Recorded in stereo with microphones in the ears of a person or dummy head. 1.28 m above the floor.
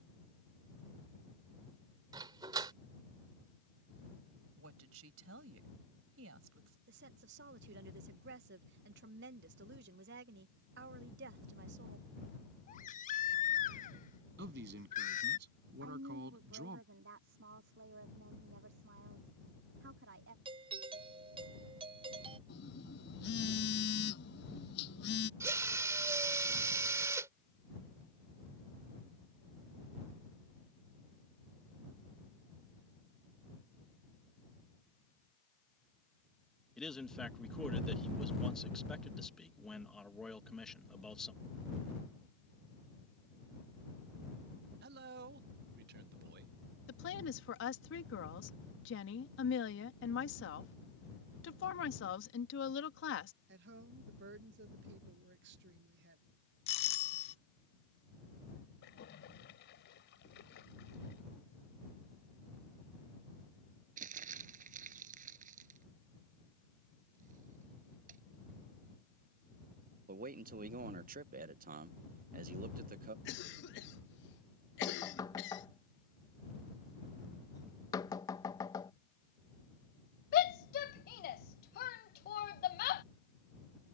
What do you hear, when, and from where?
2.1 s a dog barking: 25° right (ahead or behind)
4.6 s a woman speaking: 80° right
6.9 s a woman speaking: 60° right (ahead or behind)
12.7 s a baby crying: 45° left (ahead or behind)
14.4 s a man speaking: 65° right (ahead or behind)
15.8 s a woman speaking: 70° right (ahead or behind)
20.4 s a doorbell: 35° right (ahead or behind)
22.5 s a phone buzzing: 65° left (ahead or behind)
25.4 s a drill: 15° right (ahead or behind)
36.8 s a man speaking: 5° left (ahead or behind)
44.8 s a man speaking: 55° right (ahead or behind)
46.9 s a woman speaking: 70° left (ahead or behind)
53.5 s a woman speaking: 65° right (ahead or behind)
56.7 s a doorbell: 30° left (ahead or behind)
58.8 s a splash: 55° left (ahead or behind)
64.0 s crumpling: 50° right (ahead or behind)
70.1 s a man speaking: 45° right (ahead or behind)
73.2 s a cough: 65° left (ahead or behind)
74.8 s knocking: 20° left (ahead or behind)
80.3 s a shout: 55° left (ahead or behind)